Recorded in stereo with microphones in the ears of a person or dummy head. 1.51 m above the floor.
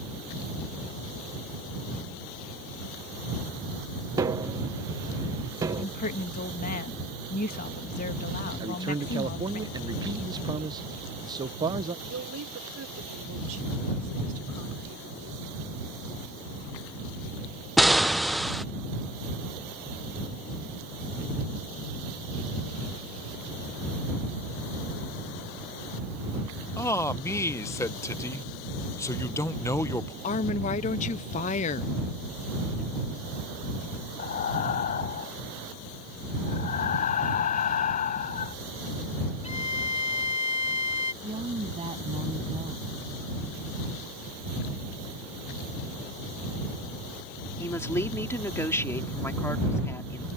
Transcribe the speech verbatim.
Impertinent old man, Yusuf observed aloud. I return to California and repeat his promise. So far as I... You'll leave the proof if you wish, Mister Connor. Ah, me, said Titty. So you don't know your... Armin, why don't you fire? Young that long ago. He must lead me to negotiate for my cardinal's hat in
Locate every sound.
4.2 s tapping: 15° right (ahead or behind)
5.8 s a woman speaking: 45° left (ahead or behind)
8.6 s a man speaking: 25° right (ahead or behind)
12.1 s a woman speaking: 85° right
17.8 s an explosion: centre (ahead or behind)
26.8 s a man speaking: 15° left (ahead or behind)
30.2 s a woman speaking: 40° left (ahead or behind)
34.2 s breathing: 40° left (ahead or behind)
39.4 s a violin: 35° left (ahead or behind)
41.2 s a woman speaking: 35° right (ahead or behind)
47.6 s a woman speaking: 10° left (ahead or behind)